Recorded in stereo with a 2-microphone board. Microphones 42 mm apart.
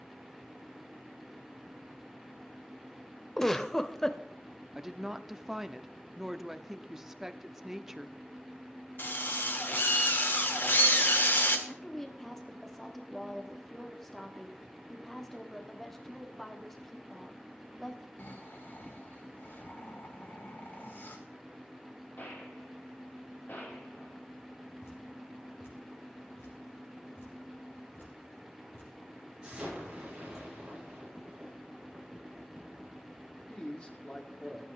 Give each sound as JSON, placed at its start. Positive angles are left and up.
{"t": 3.4, "sound": "a giggle", "side_deg": 10, "distance_m": 0.8}
{"t": 4.8, "sound": "a woman speaking", "side_deg": -15, "distance_m": 0.7}
{"t": 9.0, "sound": "a drill", "side_deg": 50, "distance_m": 1.5}
{"t": 11.7, "sound": "a woman speaking", "side_deg": 5, "distance_m": 1.5}
{"t": 18.2, "sound": "snoring", "side_deg": 50, "distance_m": 2.0}
{"t": 22.2, "sound": "a gunshot", "side_deg": 50, "distance_m": 4.5}
{"t": 24.8, "sound": "dripping", "side_deg": 75, "distance_m": 4.5}
{"t": 29.4, "sound": "an explosion", "side_deg": -25, "distance_m": 6.0}
{"t": 33.5, "sound": "a man speaking", "side_deg": 20, "distance_m": 1.6}